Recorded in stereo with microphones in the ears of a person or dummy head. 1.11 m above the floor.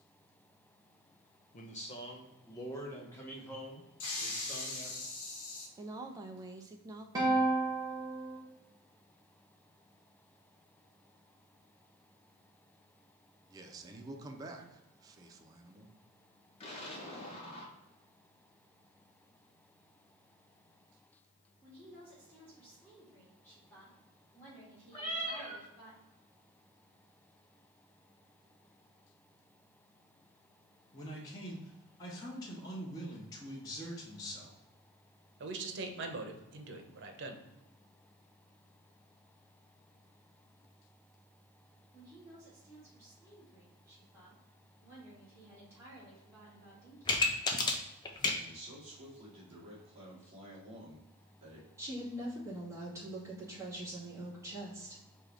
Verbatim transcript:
When the song, Lord, I'm Coming Home, is sung at... In all thy ways acknowledge... Yes, and he will come back, faithful animal. When he knows it stands for slavery, she thought, wondering if he had entirely forgotten. When I came, I found him unwilling to exert himself. I wish to state my motive in doing what I've done. When he knows it stands for slavery, she thought, wondering if he had entirely forgotten about Dinky. And so swiftly did the red cloud fly along that it... She had never been allowed to look at the treasures in the oak chest.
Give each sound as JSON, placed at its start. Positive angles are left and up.
{"t": 1.5, "sound": "a man speaking", "side_deg": 45, "distance_m": 0.6}
{"t": 4.0, "sound": "a hiss", "side_deg": 75, "distance_m": 1.8}
{"t": 5.8, "sound": "a woman speaking", "side_deg": -20, "distance_m": 0.5}
{"t": 7.2, "sound": "a guitar", "side_deg": -15, "distance_m": 1.5}
{"t": 13.5, "sound": "a man speaking", "side_deg": -20, "distance_m": 0.6}
{"t": 16.6, "sound": "an explosion", "side_deg": 30, "distance_m": 0.9}
{"t": 21.6, "sound": "a woman speaking", "side_deg": 15, "distance_m": 1.8}
{"t": 24.9, "sound": "a cat meowing", "side_deg": 30, "distance_m": 1.7}
{"t": 30.9, "sound": "a man speaking", "side_deg": 20, "distance_m": 0.9}
{"t": 35.4, "sound": "a man speaking", "side_deg": -60, "distance_m": 0.8}
{"t": 41.9, "sound": "a woman speaking", "side_deg": -15, "distance_m": 2.5}
{"t": 47.0, "sound": "a pop", "side_deg": 25, "distance_m": 0.5}
{"t": 48.4, "sound": "a man speaking", "side_deg": -30, "distance_m": 2.0}
{"t": 51.8, "sound": "a woman speaking", "side_deg": -15, "distance_m": 2.0}